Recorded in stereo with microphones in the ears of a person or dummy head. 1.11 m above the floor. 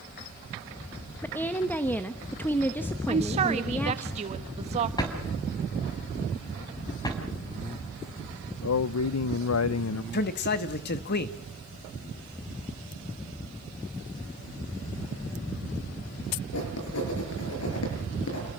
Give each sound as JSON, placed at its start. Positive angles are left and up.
{"t": 1.2, "sound": "a woman speaking", "side_deg": 10, "distance_m": 1.0}
{"t": 3.1, "sound": "a woman speaking", "side_deg": -30, "distance_m": 1.5}
{"t": 5.0, "sound": "a drawer", "side_deg": 20, "distance_m": 4.5}
{"t": 8.6, "sound": "a man speaking", "side_deg": 70, "distance_m": 0.6}
{"t": 10.1, "sound": "a man speaking", "side_deg": 45, "distance_m": 1.5}
{"t": 16.5, "sound": "writing", "side_deg": 70, "distance_m": 8.5}